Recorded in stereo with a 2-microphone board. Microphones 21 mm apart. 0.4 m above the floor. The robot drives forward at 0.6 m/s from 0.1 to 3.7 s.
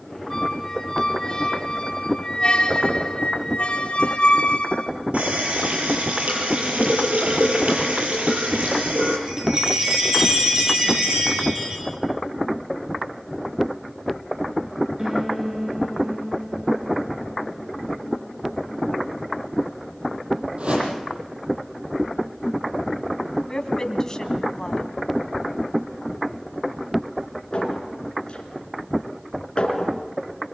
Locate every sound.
0.3 s a squeak: 20° left (ahead or behind), 3 m; by 4.9 s 50° left (ahead or behind), 1.5 m
5.1 s a running tap: 75° right (ahead or behind), 7 m
9.3 s a chime: 50° right (ahead or behind), 8 m
15.0 s a piano: 35° right (ahead or behind), 5 m
20.6 s a whoosh: 60° right (ahead or behind), 8.5 m
23.5 s a woman speaking: 30° left (ahead or behind), 3 m
27.5 s a clink: 45° left (ahead or behind), 4 m